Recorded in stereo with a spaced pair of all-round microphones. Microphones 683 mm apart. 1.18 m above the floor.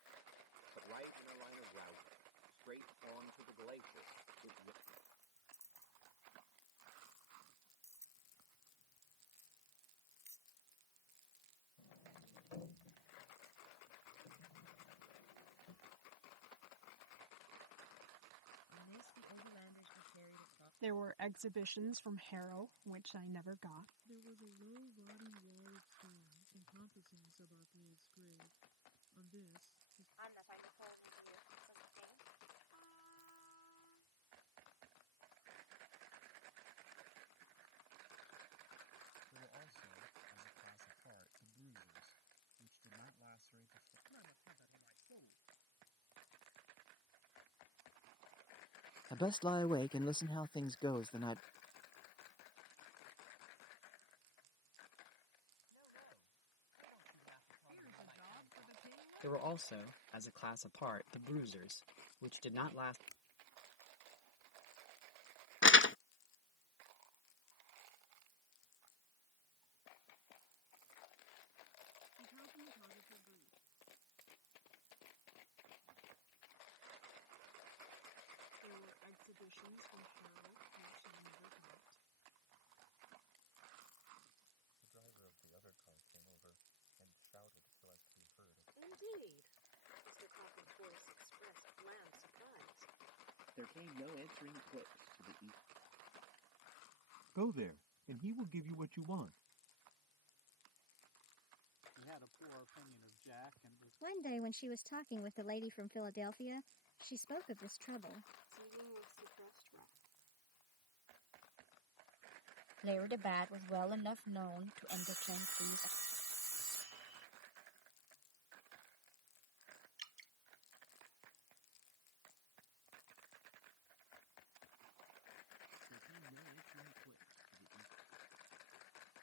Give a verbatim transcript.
but right in a line of route, straight on to the glacier. It There were exhibitions from Harrow, which I never got. There was a low, rotting wall of stone encompassing Sabate's grave. On this... Anna, find a hole in here. Okay? There were also, as a class apart, the bruisers, which did not lacerate the foot. No, no, put that in my soul. I best lie awake and listen how things goes the night. There were also, as a class apart, the bruisers, which did not last. There were exhibitions from Harrow, which I never got. The driver of the other car came over and shouted so as to be heard. Indeed. Mister Coffin's voice expressed bland surprise. There came no answering clips to the east. Go there, and he will give you what you want. He had a poor opinion of Jack and was... One day when she was talking with the lady from Philadelphia, she spoke of this trouble. Larry the Bat was well enough known to entertain thieves.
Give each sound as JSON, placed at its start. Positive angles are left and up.
{"t": 0.8, "sound": "a man speaking", "side_deg": -85}
{"t": 4.8, "sound": "keys jangling", "side_deg": 5}
{"t": 11.8, "sound": "a sliding door", "side_deg": 60}
{"t": 18.7, "sound": "a woman speaking", "side_deg": 45}
{"t": 20.8, "sound": "a woman speaking", "side_deg": -35}
{"t": 24.1, "sound": "a woman speaking", "side_deg": -20}
{"t": 30.2, "sound": "a woman speaking", "side_deg": 45}
{"t": 32.7, "sound": "a trumpet", "side_deg": 30}
{"t": 39.3, "sound": "a man speaking", "side_deg": -15}
{"t": 44.1, "sound": "a man speaking", "side_deg": 40}
{"t": 49.1, "sound": "a man speaking", "side_deg": 5}
{"t": 55.7, "sound": "a man speaking", "side_deg": -80}
{"t": 57.7, "sound": "a woman speaking", "side_deg": -40}
{"t": 59.2, "sound": "a man speaking", "side_deg": 65}
{"t": 63.1, "sound": "a finger snap", "side_deg": 5}
{"t": 65.6, "sound": "crumpling", "side_deg": 20}
{"t": 72.2, "sound": "a woman speaking", "side_deg": -20}
{"t": 78.6, "sound": "a woman speaking", "side_deg": -70}
{"t": 84.8, "sound": "a man speaking", "side_deg": -50}
{"t": 88.8, "sound": "a woman speaking", "side_deg": -80}
{"t": 93.6, "sound": "a man speaking", "side_deg": -10}
{"t": 97.3, "sound": "a man speaking", "side_deg": -30}
{"t": 102.0, "sound": "a man speaking", "side_deg": 35}
{"t": 104.0, "sound": "a woman speaking", "side_deg": 15}
{"t": 108.5, "sound": "a woman speaking", "side_deg": -30}
{"t": 112.8, "sound": "a woman speaking", "side_deg": -50}
{"t": 114.9, "sound": "sawing", "side_deg": -35}
{"t": 120.0, "sound": "dripping", "side_deg": -30}
{"t": 125.9, "sound": "a man speaking", "side_deg": -30}